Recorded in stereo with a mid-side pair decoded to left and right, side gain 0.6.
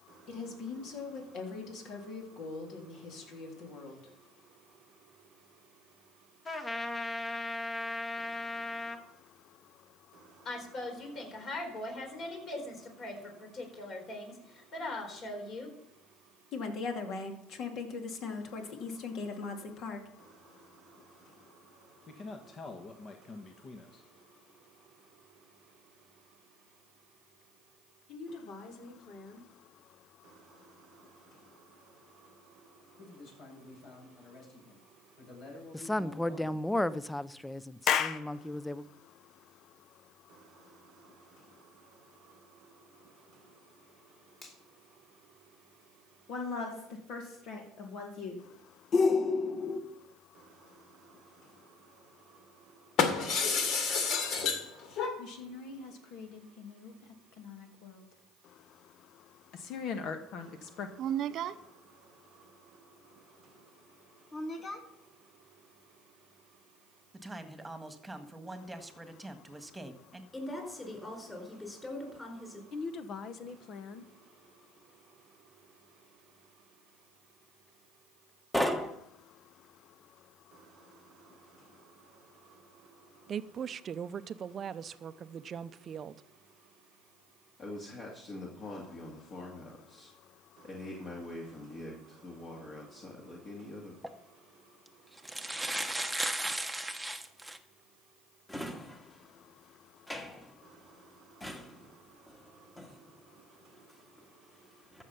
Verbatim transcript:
It has been so with every discovery of gold in the history of the world. I suppose you think a hired boy hasn't any business to pray for particular things, but I'll show you. He went the other way, tramping through the snow towards the eastern gate of Maudsley Park. We cannot tell what might come between us. Can you devise any plan? Proof of this crime will be found on arresting him. For the letter will the sun poured down more of his hot strays, and soon the monkey was able. One loves the first strength of one's youth. Machinery has created a new economic world. Assyrian art found express. Onega? Onega? The time had almost come for one desperate attempt to escape, and in that city also he bestowed upon his. Can you devise any plan? They pushed it over to the lattice work of the jump field. I was hatched in the pond beyond the farmhouse and ate my way from the egg to the water outside like any other.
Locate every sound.
0.3 s a woman speaking: 60° left, 3.5 m
6.5 s a trumpet: 30° left, 1.5 m
10.4 s a woman speaking: 50° left, 4 m
16.5 s a woman speaking: 55° left, 2.5 m
22.1 s a man speaking: 40° left, 1.3 m
28.1 s a woman speaking: 60° left, 3 m
33.0 s a man speaking: 60° left, 7 m
35.7 s a woman speaking: 10° left, 0.5 m
37.9 s a clap: 55° left, 0.7 m
44.4 s a finger snap: 35° left, 4 m
46.3 s a woman speaking: 65° left, 1.9 m
48.9 s a shout: 45° left, 1.5 m
53.0 s breaking glass: 60° left, 2.5 m
55.2 s a woman speaking: 70° left, 2.5 m
59.5 s a woman speaking: 60° left, 1.2 m
61.0 s a woman speaking: 55° right, 0.7 m
64.3 s a woman speaking: 35° left, 3 m
67.1 s a man speaking: 10° right, 1.7 m
70.3 s a woman speaking: 15° left, 4.5 m
72.7 s a woman speaking: 50° left, 1.1 m
78.5 s knocking: 10° left, 1.2 m
83.3 s a woman speaking: 40° right, 0.6 m
87.6 s a man speaking: 40° left, 2.5 m
94.0 s crumpling: 5° right, 0.9 m
98.5 s a drawer: 15° left, 1.6 m